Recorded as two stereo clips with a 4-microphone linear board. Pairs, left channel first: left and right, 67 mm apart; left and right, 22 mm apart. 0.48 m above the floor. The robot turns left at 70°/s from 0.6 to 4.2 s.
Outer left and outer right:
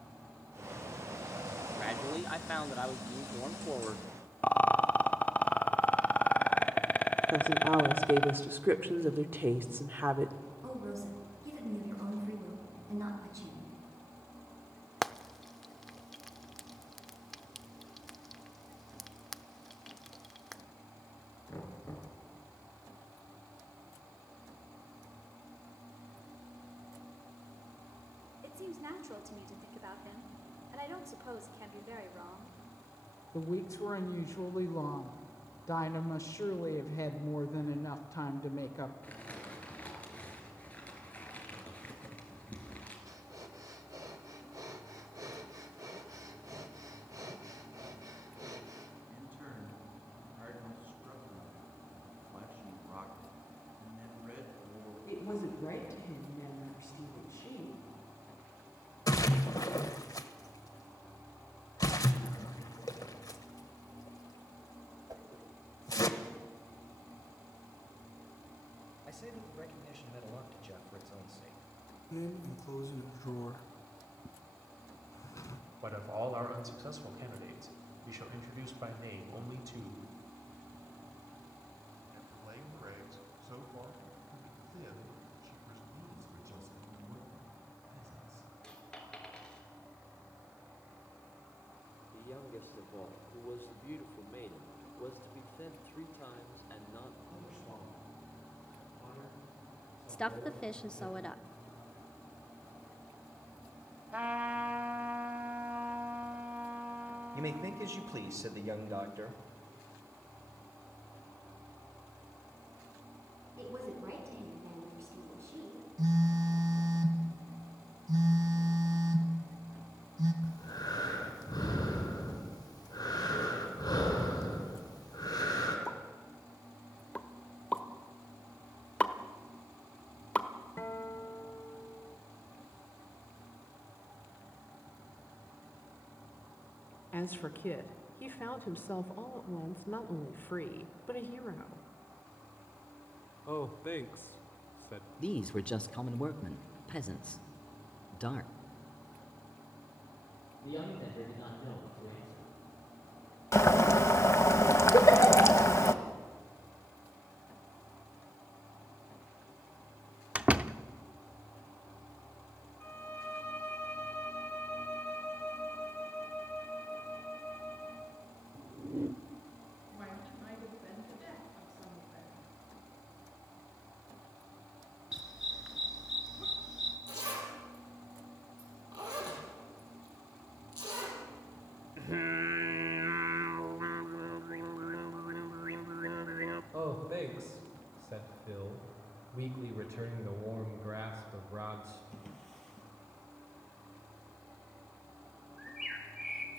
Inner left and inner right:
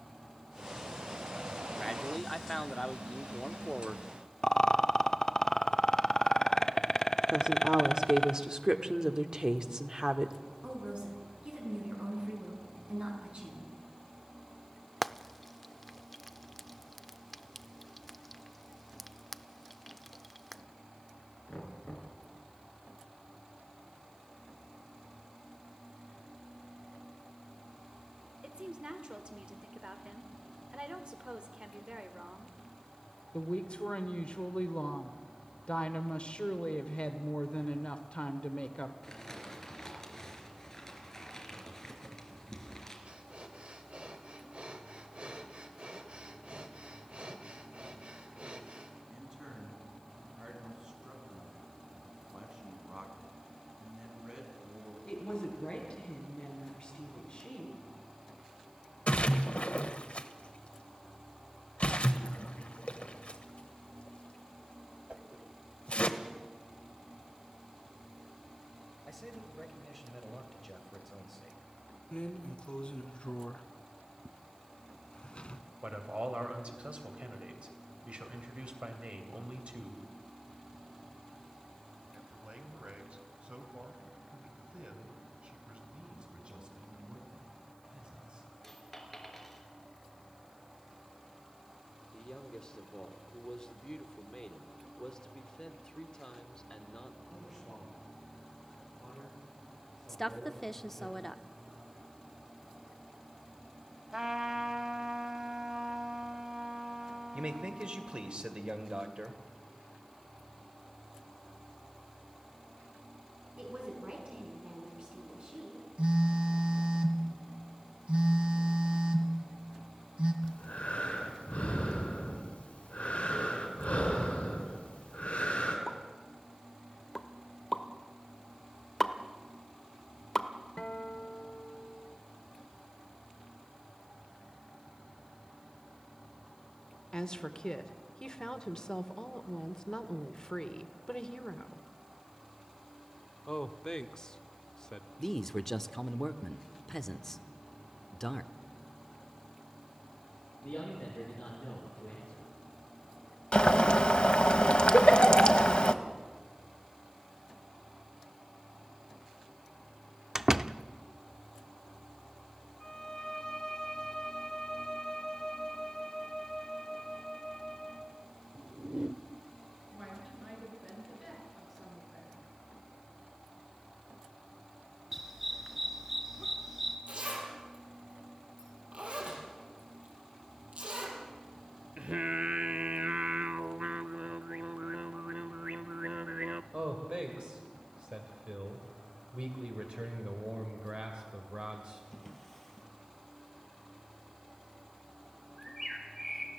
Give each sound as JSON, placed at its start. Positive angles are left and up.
{"t": 1.8, "sound": "a man speaking", "side_deg": 0, "distance_m": 0.8}
{"t": 4.4, "sound": "a rattle", "side_deg": 25, "distance_m": 0.8}
{"t": 7.3, "sound": "a woman speaking", "side_deg": -30, "distance_m": 1.1}
{"t": 10.6, "sound": "a woman speaking", "side_deg": -50, "distance_m": 6.0}
{"t": 15.0, "sound": "frying", "side_deg": 5, "distance_m": 0.5}
{"t": 21.5, "sound": "knocking", "side_deg": 45, "distance_m": 4.0}
{"t": 28.4, "sound": "a woman speaking", "side_deg": -50, "distance_m": 1.8}
{"t": 33.3, "sound": "a woman speaking", "side_deg": 55, "distance_m": 1.3}
{"t": 39.0, "sound": "crumpling", "side_deg": 20, "distance_m": 3.5}
{"t": 43.0, "sound": "breathing", "side_deg": -60, "distance_m": 2.0}
{"t": 49.1, "sound": "a man speaking", "side_deg": -30, "distance_m": 4.5}
{"t": 55.0, "sound": "a woman speaking", "side_deg": 45, "distance_m": 7.0}
{"t": 59.1, "sound": "a splash", "side_deg": 70, "distance_m": 1.3}
{"t": 65.1, "sound": "a whoosh", "side_deg": -70, "distance_m": 1.3}
{"t": 69.1, "sound": "a man speaking", "side_deg": 0, "distance_m": 2.5}
{"t": 72.1, "sound": "a drawer", "side_deg": 55, "distance_m": 1.2}
{"t": 75.8, "sound": "a man speaking", "side_deg": -65, "distance_m": 3.0}
{"t": 82.1, "sound": "a man speaking", "side_deg": -70, "distance_m": 2.5}
{"t": 85.9, "sound": "a man speaking", "side_deg": -55, "distance_m": 4.0}
{"t": 88.6, "sound": "a dropped coin", "side_deg": 10, "distance_m": 3.0}
{"t": 92.1, "sound": "a man speaking", "side_deg": 35, "distance_m": 1.5}
{"t": 97.3, "sound": "a man speaking", "side_deg": -10, "distance_m": 9.0}
{"t": 100.1, "sound": "a woman speaking", "side_deg": 15, "distance_m": 0.7}
{"t": 104.1, "sound": "a trumpet", "side_deg": -25, "distance_m": 1.3}
{"t": 107.3, "sound": "a man speaking", "side_deg": -50, "distance_m": 2.0}
{"t": 113.6, "sound": "a woman speaking", "side_deg": -45, "distance_m": 5.5}
{"t": 116.0, "sound": "a phone buzzing", "side_deg": -65, "distance_m": 2.5}
{"t": 120.4, "sound": "breathing", "side_deg": 75, "distance_m": 4.5}
{"t": 125.9, "sound": "a pop", "side_deg": 20, "distance_m": 1.3}
{"t": 130.8, "sound": "a guitar", "side_deg": 40, "distance_m": 0.8}
{"t": 137.1, "sound": "a woman speaking", "side_deg": 30, "distance_m": 1.2}
{"t": 143.5, "sound": "a man speaking", "side_deg": 30, "distance_m": 0.8}
{"t": 145.2, "sound": "a man speaking", "side_deg": 20, "distance_m": 0.9}
{"t": 150.6, "sound": "a man speaking", "side_deg": 55, "distance_m": 7.0}
{"t": 153.5, "sound": "boiling", "side_deg": 50, "distance_m": 1.1}
{"t": 154.9, "sound": "a giggle", "side_deg": 55, "distance_m": 2.5}
{"t": 160.3, "sound": "a door slam", "side_deg": -20, "distance_m": 0.6}
{"t": 162.8, "sound": "a violin", "side_deg": 30, "distance_m": 3.0}
{"t": 168.6, "sound": "a whoosh", "side_deg": -35, "distance_m": 0.6}
{"t": 169.9, "sound": "a woman speaking", "side_deg": -10, "distance_m": 8.5}
{"t": 175.1, "sound": "a dog barking", "side_deg": -10, "distance_m": 2.5}
{"t": 177.1, "sound": "a zipper", "side_deg": -85, "distance_m": 6.0}
{"t": 182.0, "sound": "singing", "side_deg": -55, "distance_m": 0.5}
{"t": 186.7, "sound": "a man speaking", "side_deg": -45, "distance_m": 2.0}
{"t": 192.1, "sound": "a drawer", "side_deg": 5, "distance_m": 3.0}
{"t": 195.6, "sound": "a bird", "side_deg": -5, "distance_m": 3.5}